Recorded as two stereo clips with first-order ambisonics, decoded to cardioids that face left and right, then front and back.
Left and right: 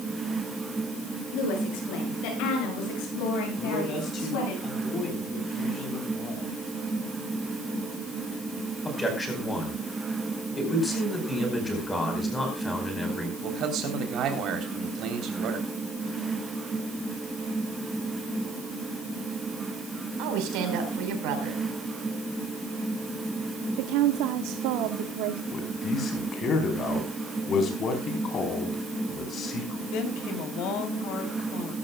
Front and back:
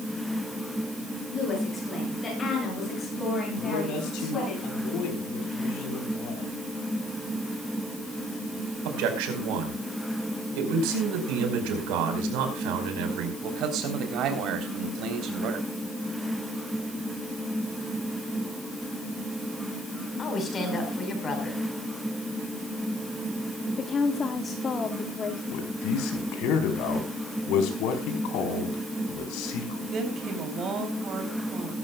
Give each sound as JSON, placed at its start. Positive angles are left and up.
{"t": 1.3, "sound": "a woman speaking", "azimuth_deg": 70, "distance_m": 7.5}
{"t": 3.6, "sound": "a man speaking", "azimuth_deg": 35, "distance_m": 4.5}
{"t": 8.8, "sound": "a man speaking", "azimuth_deg": 170, "distance_m": 5.0}
{"t": 13.4, "sound": "a man speaking", "azimuth_deg": -135, "distance_m": 3.5}
{"t": 20.2, "sound": "a woman speaking", "azimuth_deg": -70, "distance_m": 5.0}
{"t": 23.8, "sound": "a woman speaking", "azimuth_deg": -70, "distance_m": 1.1}
{"t": 25.5, "sound": "a man speaking", "azimuth_deg": 30, "distance_m": 4.0}
{"t": 29.9, "sound": "a woman speaking", "azimuth_deg": 125, "distance_m": 3.5}